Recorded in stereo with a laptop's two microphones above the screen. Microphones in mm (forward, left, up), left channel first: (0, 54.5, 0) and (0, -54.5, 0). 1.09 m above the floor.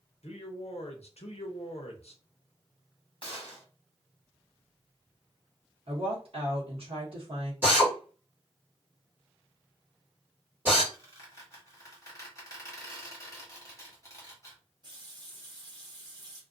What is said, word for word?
Do your wards, to your wards. I walked out and tried to find...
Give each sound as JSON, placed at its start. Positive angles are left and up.
{"t": 0.2, "sound": "a man speaking", "side_deg": 70, "distance_m": 0.7}
{"t": 3.2, "sound": "a gunshot", "side_deg": 50, "distance_m": 1.3}
{"t": 5.9, "sound": "a woman speaking", "side_deg": -60, "distance_m": 1.3}
{"t": 7.6, "sound": "a drill", "side_deg": -15, "distance_m": 1.5}
{"t": 10.9, "sound": "a squeak", "side_deg": 30, "distance_m": 1.2}
{"t": 14.8, "sound": "a running tap", "side_deg": -40, "distance_m": 1.1}